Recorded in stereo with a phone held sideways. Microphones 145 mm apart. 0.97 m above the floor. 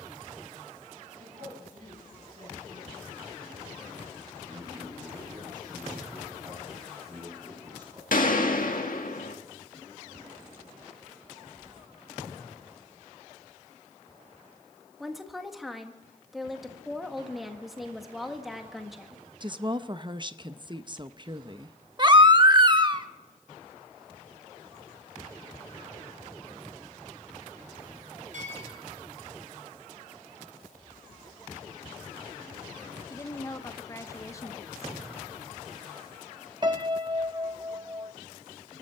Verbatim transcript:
Once upon a time, there lived a poor old man whose name was Wali Dad Gunjay. 'Tis well for her she conceived so purely. He didn't know about the graduation gifts.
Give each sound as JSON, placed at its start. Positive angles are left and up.
{"t": 1.1, "sound": "a woman speaking", "side_deg": -60, "distance_m": 8.0}
{"t": 4.5, "sound": "a man speaking", "side_deg": -30, "distance_m": 8.5}
{"t": 8.1, "sound": "a gunshot", "side_deg": 70, "distance_m": 1.7}
{"t": 15.0, "sound": "a woman speaking", "side_deg": 0, "distance_m": 1.7}
{"t": 19.4, "sound": "a woman speaking", "side_deg": -35, "distance_m": 0.6}
{"t": 22.0, "sound": "a baby crying", "side_deg": -30, "distance_m": 0.7}
{"t": 28.3, "sound": "a bell", "side_deg": -55, "distance_m": 5.5}
{"t": 33.1, "sound": "a woman speaking", "side_deg": 20, "distance_m": 0.8}
{"t": 36.6, "sound": "a piano", "side_deg": -30, "distance_m": 0.8}